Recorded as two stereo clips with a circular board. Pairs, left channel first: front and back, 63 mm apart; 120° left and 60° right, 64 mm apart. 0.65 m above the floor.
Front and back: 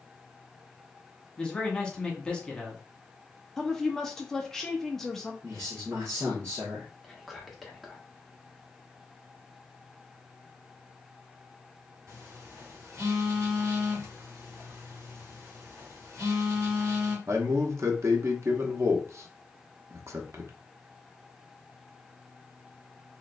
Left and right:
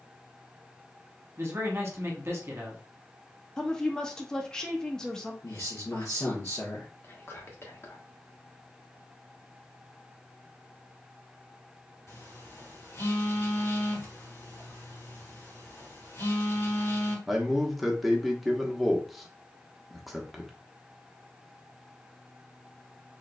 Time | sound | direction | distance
1.4 | a man speaking | 65° right | 1.2 m
3.6 | a woman speaking | 70° left | 0.8 m
5.4 | a man speaking | 145° left | 1.6 m
7.0 | whispering | 95° left | 1.2 m
12.1 | a phone buzzing | 155° left | 2.5 m
17.3 | a man speaking | 150° right | 0.9 m